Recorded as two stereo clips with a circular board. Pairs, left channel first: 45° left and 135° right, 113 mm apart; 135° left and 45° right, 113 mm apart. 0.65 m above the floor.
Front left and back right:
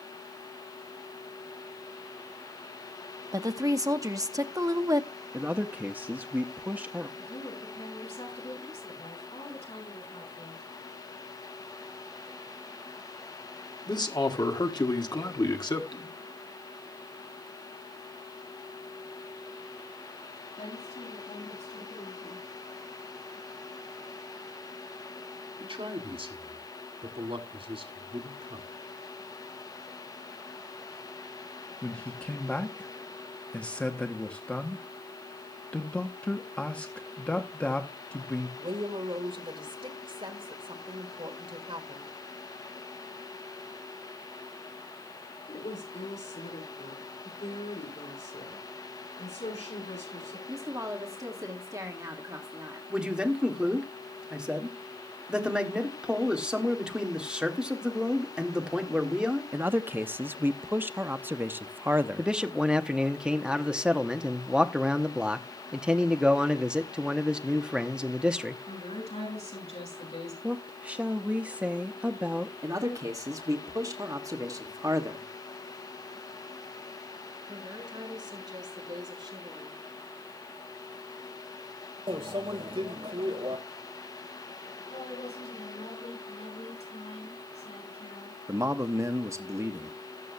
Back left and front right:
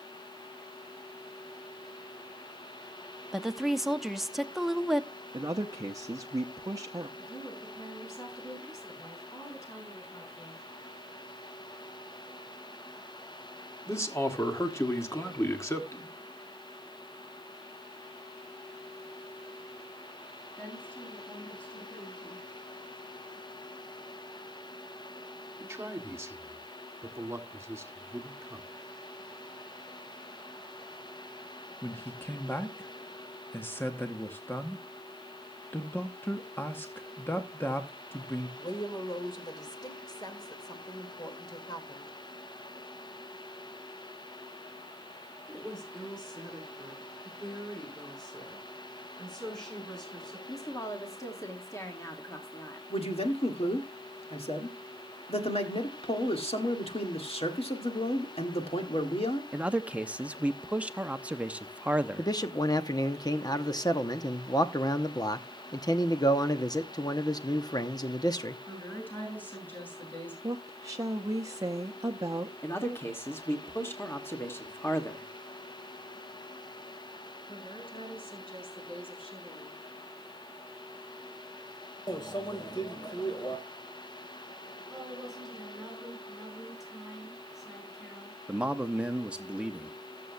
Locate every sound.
3.3 s a woman speaking: 130° right, 0.8 m
5.3 s a man speaking: 75° right, 0.7 m
7.2 s a woman speaking: 75° left, 6.5 m
13.9 s a man speaking: 80° left, 1.6 m
20.6 s a woman speaking: 55° left, 5.5 m
25.6 s a man speaking: 110° right, 1.9 m
31.8 s a man speaking: 105° left, 0.9 m
38.6 s a woman speaking: 175° right, 2 m
45.5 s a woman speaking: 50° left, 8.5 m
50.5 s a woman speaking: straight behind, 1.5 m
52.9 s a man speaking: 145° left, 1.7 m
59.5 s a man speaking: 100° right, 0.6 m
62.2 s a man speaking: 150° left, 0.7 m
68.7 s a woman speaking: 60° left, 8 m
70.4 s a woman speaking: 70° right, 0.7 m
72.6 s a man speaking: 170° right, 1.5 m
77.5 s a woman speaking: 170° left, 7 m
82.1 s a microwave: 175° right, 1.8 m
84.9 s a woman speaking: 40° left, 8.5 m
88.5 s a man speaking: 115° right, 0.7 m